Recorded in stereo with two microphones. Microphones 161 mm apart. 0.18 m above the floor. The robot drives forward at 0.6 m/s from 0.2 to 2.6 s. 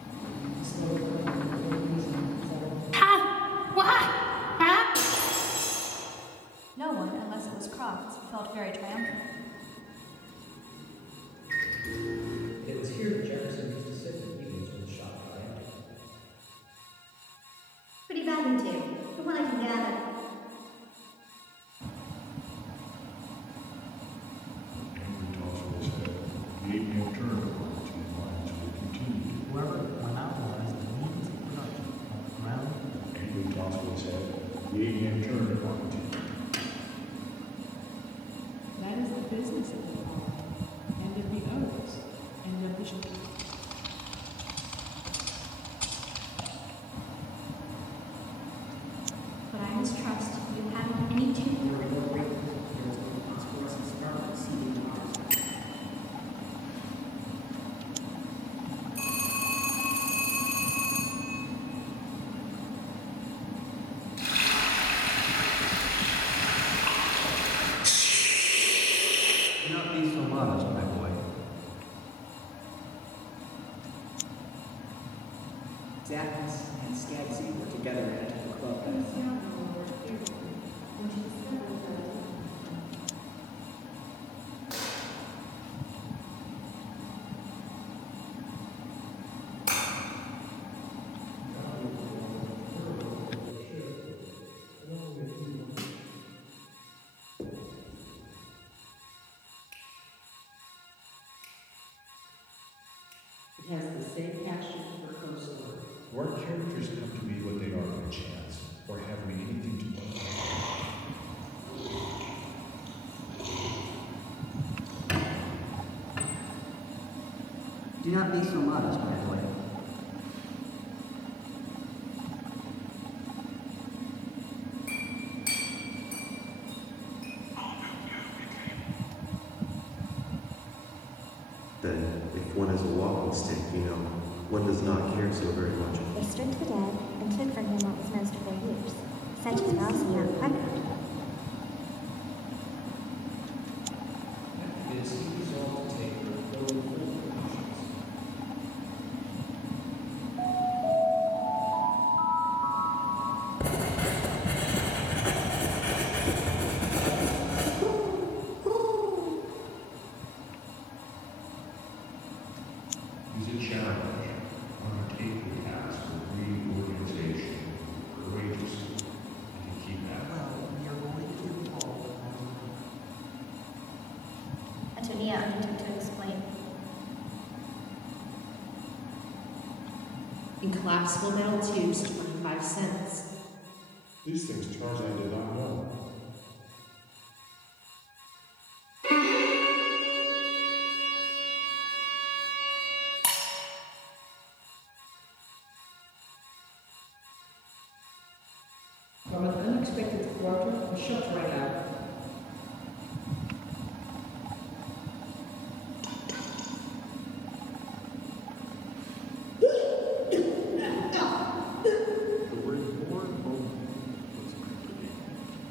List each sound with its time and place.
0.6 s a woman speaking: 55° left (ahead or behind), 2.5 m; by 2.8 s 40° left (ahead or behind), 3 m
2.9 s a scream: centre (ahead or behind), 1.3 m
4.9 s breaking glass: 35° left (ahead or behind), 1.9 m
6.8 s a woman speaking: 15° right (ahead or behind), 1.1 m
8.9 s a microwave: 15° left (ahead or behind), 1.4 m
12.6 s a man speaking: 55° left (ahead or behind), 3.5 m
18.1 s a woman speaking: 5° left (ahead or behind), 2.5 m
24.7 s a man speaking: 10° right (ahead or behind), 1.9 m
29.5 s a man speaking: 20° right (ahead or behind), 1.3 m
32.9 s a man speaking: 20° left (ahead or behind), 2.5 m
36.1 s a microwave: 30° right (ahead or behind), 1.5 m
38.8 s a woman speaking: 40° left (ahead or behind), 1.2 m
43.0 s typing on a keyboard: 10° left (ahead or behind), 0.9 m
49.5 s a woman speaking: 15° right (ahead or behind), 1.5 m
51.6 s a man speaking: 60° left (ahead or behind), 2.5 m
55.3 s a bell: 75° left (ahead or behind), 0.9 m
59.0 s a phone ringing: 10° right (ahead or behind), 2.5 m
64.2 s frying: 70° left (ahead or behind), 2.5 m
67.8 s a hiss: 40° left (ahead or behind), 0.9 m
69.6 s a man speaking: centre (ahead or behind), 2 m
76.0 s a man speaking: 25° left (ahead or behind), 2 m
78.8 s a woman speaking: 55° left (ahead or behind), 2.5 m
84.7 s a gunshot: centre (ahead or behind), 3 m
89.7 s breaking glass: 55° left (ahead or behind), 3 m
91.5 s a man speaking: 60° left (ahead or behind), 4 m
95.8 s a snare drum: 20° right (ahead or behind), 0.8 m
97.4 s a finger snap: 15° left (ahead or behind), 2.5 m
103.6 s a woman speaking: 35° left (ahead or behind), 3 m
106.1 s a man speaking: centre (ahead or behind), 3 m
109.9 s chewing: 35° left (ahead or behind), 3.5 m
115.1 s a squeak: 10° right (ahead or behind), 1.4 m
118.0 s a man speaking: 25° left (ahead or behind), 1.8 m
124.9 s a clink: 60° left (ahead or behind), 4 m
127.6 s whispering: 20° left (ahead or behind), 1.1 m
131.8 s a man speaking: 15° left (ahead or behind), 2 m
136.2 s a woman speaking: 5° right (ahead or behind), 1.0 m
139.5 s a woman speaking: 40° left (ahead or behind), 3 m
144.6 s a man speaking: 45° left (ahead or behind), 3 m
150.4 s an alarm: 40° left (ahead or behind), 1.6 m
153.6 s writing: 15° left (ahead or behind), 1.8 m
157.8 s a bird: 35° right (ahead or behind), 0.5 m
163.3 s a man speaking: 60° left (ahead or behind), 3.5 m
170.3 s a woman speaking: 20° right (ahead or behind), 1.2 m
175.0 s a woman speaking: 20° right (ahead or behind), 1.1 m
180.6 s a woman speaking: 35° left (ahead or behind), 1.7 m
184.2 s a man speaking: 45° left (ahead or behind), 2.5 m
189.0 s a violin: 35° left (ahead or behind), 2.5 m
193.2 s breaking glass: 20° right (ahead or behind), 3 m
199.3 s a woman speaking: 65° left (ahead or behind), 3 m
206.0 s a dropped coin: 75° left (ahead or behind), 1.9 m
209.6 s a shout: 50° left (ahead or behind), 2 m
212.5 s a man speaking: 20° left (ahead or behind), 1.3 m